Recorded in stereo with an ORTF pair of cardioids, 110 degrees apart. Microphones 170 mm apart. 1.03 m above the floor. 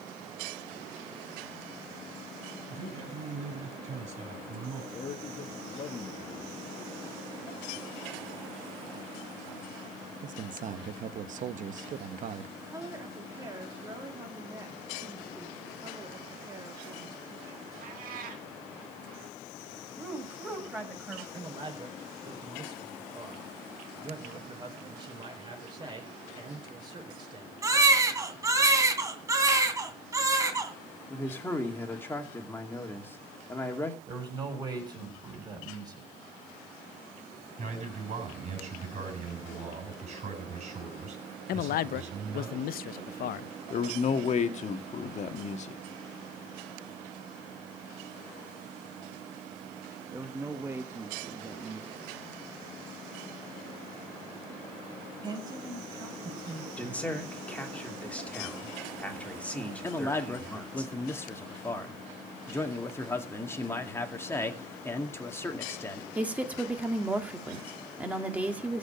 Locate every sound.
2.7 s a man speaking: 50° right, 6.5 m
4.9 s a man speaking: 40° left, 1.6 m
10.2 s a man speaking: 50° right, 1.1 m
12.6 s a woman speaking: 20° right, 2.5 m
17.8 s a cat meowing: 60° right, 3.5 m
20.0 s a woman speaking: 10° right, 5 m
21.3 s a man speaking: 25° right, 5 m
27.6 s a baby crying: 20° right, 2.5 m
31.1 s a man speaking: 15° left, 2.5 m
34.1 s a man speaking: 25° right, 7 m
37.6 s a man speaking: 45° right, 7 m
41.5 s a man speaking: 65° left, 0.6 m
43.7 s a man speaking: 45° left, 1.7 m
50.1 s a man speaking: 15° right, 1.1 m
55.2 s a woman speaking: 25° right, 6 m
56.8 s a man speaking: 5° left, 3 m
59.8 s a man speaking: 15° left, 2.0 m
66.2 s a woman speaking: 10° right, 2.5 m